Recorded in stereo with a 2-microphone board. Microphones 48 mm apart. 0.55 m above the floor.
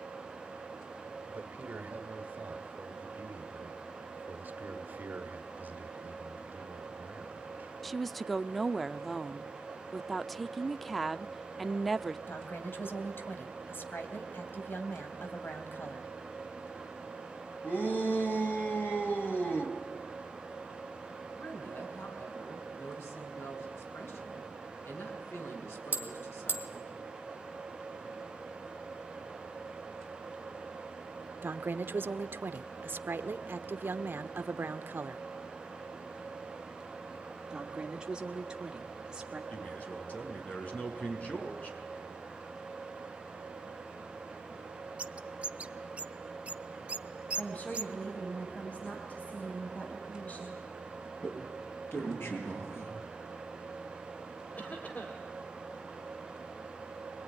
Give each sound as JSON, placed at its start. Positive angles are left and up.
{"t": 1.3, "sound": "a man speaking", "side_deg": -40, "distance_m": 2.0}
{"t": 7.8, "sound": "a woman speaking", "side_deg": 5, "distance_m": 0.7}
{"t": 12.3, "sound": "a woman speaking", "side_deg": 55, "distance_m": 3.0}
{"t": 17.6, "sound": "a shout", "side_deg": 45, "distance_m": 4.5}
{"t": 21.4, "sound": "a woman speaking", "side_deg": 70, "distance_m": 6.5}
{"t": 25.9, "sound": "a bell", "side_deg": 55, "distance_m": 2.0}
{"t": 31.4, "sound": "a woman speaking", "side_deg": -50, "distance_m": 1.2}
{"t": 37.5, "sound": "a woman speaking", "side_deg": -15, "distance_m": 1.6}
{"t": 39.5, "sound": "a man speaking", "side_deg": 30, "distance_m": 6.0}
{"t": 45.0, "sound": "a bird", "side_deg": -30, "distance_m": 1.0}
{"t": 47.4, "sound": "a woman speaking", "side_deg": 35, "distance_m": 3.5}
{"t": 51.2, "sound": "a man speaking", "side_deg": 70, "distance_m": 9.5}
{"t": 54.6, "sound": "a cough", "side_deg": 35, "distance_m": 2.5}